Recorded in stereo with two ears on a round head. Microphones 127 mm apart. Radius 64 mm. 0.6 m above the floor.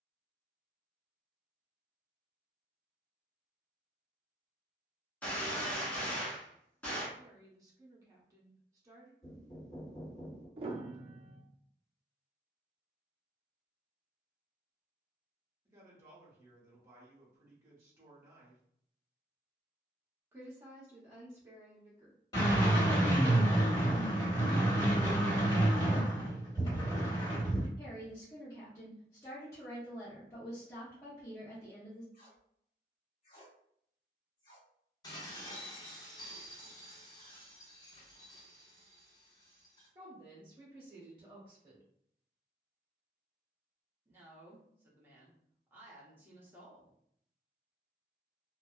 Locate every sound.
5.2 s a gunshot: 10° left (ahead or behind), 1.2 m
7.2 s a woman speaking: 25° right (ahead or behind), 0.7 m
9.2 s knocking: 35° left (ahead or behind), 1.7 m
10.6 s a piano: 45° right (ahead or behind), 0.5 m
15.7 s a man speaking: 20° right (ahead or behind), 1.1 m
20.3 s a woman speaking: 20° right (ahead or behind), 0.8 m
22.3 s a drill: 25° left (ahead or behind), 1.7 m
27.8 s a woman speaking: 20° left (ahead or behind), 0.9 m
32.1 s tape being pulled: 60° left (ahead or behind), 1.3 m
35.0 s dishes clattering: 30° left (ahead or behind), 1.5 m
40.0 s a woman speaking: 30° right (ahead or behind), 0.7 m
44.0 s a man speaking: 15° right (ahead or behind), 1.0 m